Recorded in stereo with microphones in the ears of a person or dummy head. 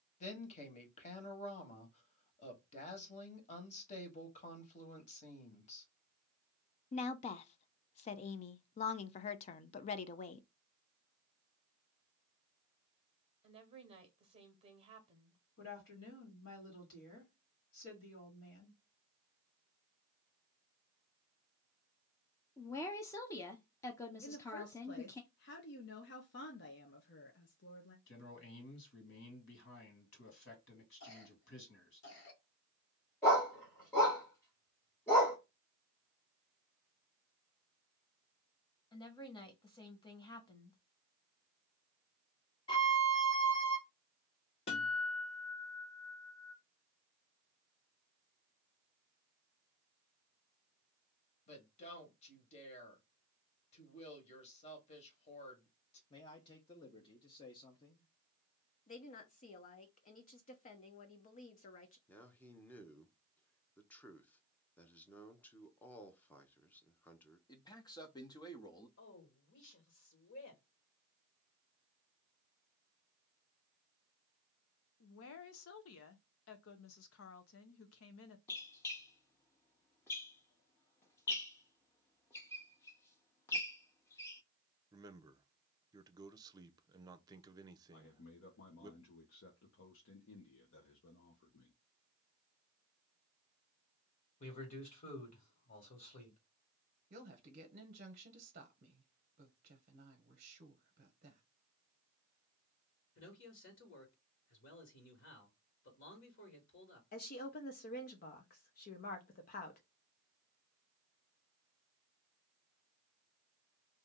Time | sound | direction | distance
0.2 | a woman speaking | 50° left (ahead or behind) | 1.4 m
6.9 | a woman speaking | 50° left (ahead or behind) | 0.5 m
13.4 | a woman speaking | 40° right (ahead or behind) | 1.0 m
15.6 | a woman speaking | 70° left (ahead or behind) | 1.8 m
22.6 | a woman speaking | 25° left (ahead or behind) | 0.6 m
24.2 | a woman speaking | 60° left (ahead or behind) | 0.8 m
28.1 | a man speaking | 75° left (ahead or behind) | 2 m
31.0 | a cough | 65° left (ahead or behind) | 1.8 m
33.2 | a dog barking | 10° left (ahead or behind) | 1.1 m
38.9 | a woman speaking | 20° left (ahead or behind) | 1.2 m
42.7 | a violin | 20° left (ahead or behind) | 0.9 m
44.7 | a guitar | 30° left (ahead or behind) | 1.1 m
51.5 | a woman speaking | 45° left (ahead or behind) | 1.3 m
56.1 | a man speaking | 35° left (ahead or behind) | 0.8 m
58.9 | a woman speaking | 35° left (ahead or behind) | 0.8 m
62.1 | a man speaking | 15° left (ahead or behind) | 0.6 m
67.5 | a man speaking | 15° left (ahead or behind) | 0.7 m
69.0 | a woman speaking | 75° left (ahead or behind) | 1.8 m
75.0 | a woman speaking | 75° left (ahead or behind) | 0.7 m
78.5 | a squeak | 20° left (ahead or behind) | 0.9 m
84.9 | a man speaking | 15° right (ahead or behind) | 0.6 m
87.9 | a man speaking | 75° left (ahead or behind) | 0.9 m
94.4 | a man speaking | 35° left (ahead or behind) | 1.7 m
97.1 | a woman speaking | 35° right (ahead or behind) | 0.7 m
103.2 | a man speaking | 70° left (ahead or behind) | 1.7 m
107.1 | a woman speaking | 45° left (ahead or behind) | 0.8 m